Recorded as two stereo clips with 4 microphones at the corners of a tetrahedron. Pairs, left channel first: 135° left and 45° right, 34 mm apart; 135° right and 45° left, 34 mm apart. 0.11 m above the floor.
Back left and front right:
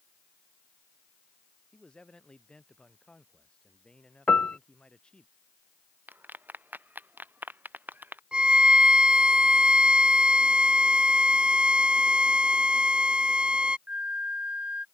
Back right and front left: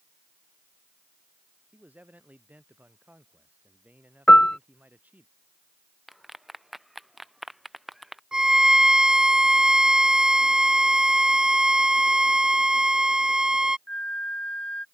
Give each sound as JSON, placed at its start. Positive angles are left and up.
{"t": 1.7, "sound": "a man speaking", "azimuth_deg": 75}
{"t": 4.3, "sound": "a piano", "azimuth_deg": 175}
{"t": 6.1, "sound": "a clap", "azimuth_deg": -40}
{"t": 8.3, "sound": "a violin", "azimuth_deg": -10}
{"t": 13.9, "sound": "a flute", "azimuth_deg": -85}